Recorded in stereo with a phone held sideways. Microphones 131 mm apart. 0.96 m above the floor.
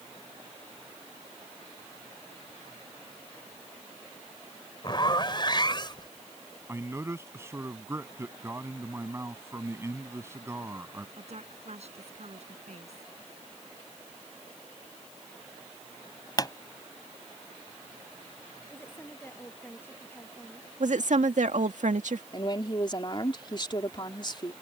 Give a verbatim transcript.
I noticed a sort of grit that got into my mouth from the end of the cigar. I... A dark flush discolored her face. Was it some of their old furniture? Was it some of their old furniture? And when he was unarmed, he stood upon his feet.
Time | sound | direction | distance
4.8 | a zipper | 35° left (ahead or behind) | ?
6.7 | a man speaking | 20° right (ahead or behind) | ?
11.2 | a woman speaking | 55° right (ahead or behind) | ?
16.4 | a pop | 30° left (ahead or behind) | ?
18.7 | a woman speaking | 15° left (ahead or behind) | ?
20.8 | a woman speaking | 70° right (ahead or behind) | ?
22.3 | a woman speaking | 35° left (ahead or behind) | ?